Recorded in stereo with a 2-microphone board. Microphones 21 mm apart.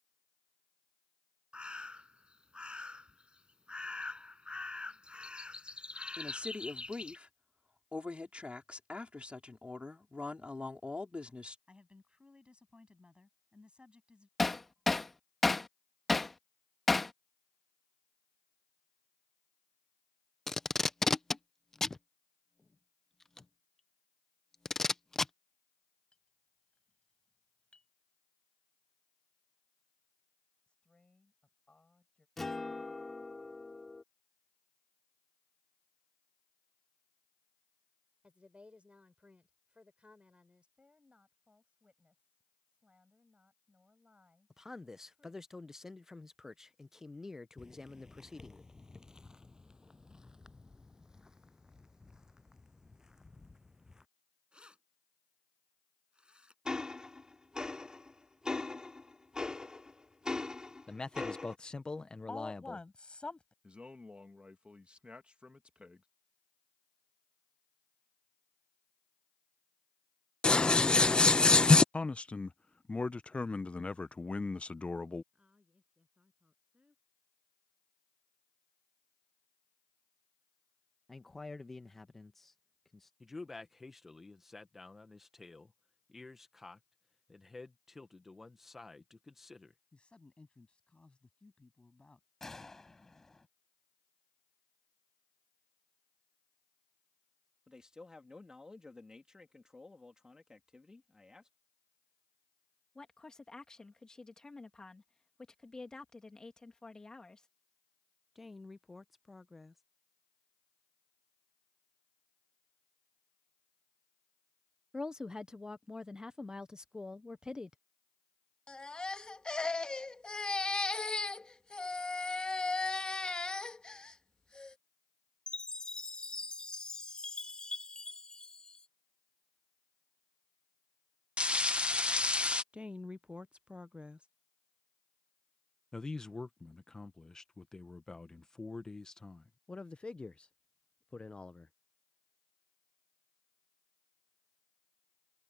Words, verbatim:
In a city of brief, overhead tracks after such an order run along all business. I have been cruelly disappointed, Mother, and the subject is... strain of odd... As the debate is now in print, further comment on this. Bear not false witness, slander not nor lie. Upon this, Featherstone descended from his perch and came near to examine the proceeding. The method is both simple and reliable. All at once, something. His own long rifle he snatched from its pegs. Coniston, more determined than ever to win this adorable... Ah, yes, yes, I thought so. I inquired of the inhabitants. He drew back hastily and sat down on his tail, ears cocked, and head tilted to one side to consider. His sudden entrance caused the few people about... But they still have no knowledge of the nature and control of ultronic activity, I asked. What course of action could she determine upon, which could be adopted in eight and forty hours? Jane reports progress. Girls who had to walk more than half a mile to school were pitied. Jane reports progress. Now these workmen accomplished what they were about in four days' time. What of the figures? Put in Oliver.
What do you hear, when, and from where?
1.5 s a bird: 60° right (ahead or behind)
6.2 s a woman speaking: 80° right
11.7 s a woman speaking: 55° right (ahead or behind)
14.4 s hammering: 5° left (ahead or behind)
20.5 s tape being pulled: 20° left (ahead or behind)
26.1 s a clink: 65° left (ahead or behind)
30.7 s a woman speaking: 70° left (ahead or behind)
32.4 s a guitar: 10° left (ahead or behind)
38.2 s a woman speaking: 85° right
40.8 s a woman speaking: 85° right
44.5 s a man speaking: 25° right (ahead or behind)
47.6 s footsteps: 25° right (ahead or behind); by 54.0 s 30° right (ahead or behind)
54.5 s keys jangling: 55° right (ahead or behind)
56.6 s ticking: 40° right (ahead or behind)
60.9 s a man speaking: 50° left (ahead or behind)
62.3 s a woman speaking: 55° left (ahead or behind)
63.6 s a man speaking: 70° right (ahead or behind)
70.4 s scissors: 50° left (ahead or behind)
71.9 s a man speaking: 85° left
75.3 s a woman speaking: 70° right (ahead or behind)
81.1 s a man speaking: 15° left (ahead or behind)
83.2 s a man speaking: 15° right (ahead or behind)
89.9 s a man speaking: 60° left (ahead or behind)
92.4 s a gunshot: 20° left (ahead or behind)
97.7 s a man speaking: 35° right (ahead or behind)
103.0 s a woman speaking: 35° left (ahead or behind)
108.3 s a woman speaking: 10° right (ahead or behind)
114.9 s a woman speaking: 40° right (ahead or behind)
118.7 s a baby crying: 50° left (ahead or behind)
125.5 s a chime: 45° left (ahead or behind)
131.4 s frying: 75° right (ahead or behind)
132.7 s a woman speaking: 75° right (ahead or behind)
135.9 s a man speaking: 35° left (ahead or behind)
139.7 s a man speaking: 65° left (ahead or behind)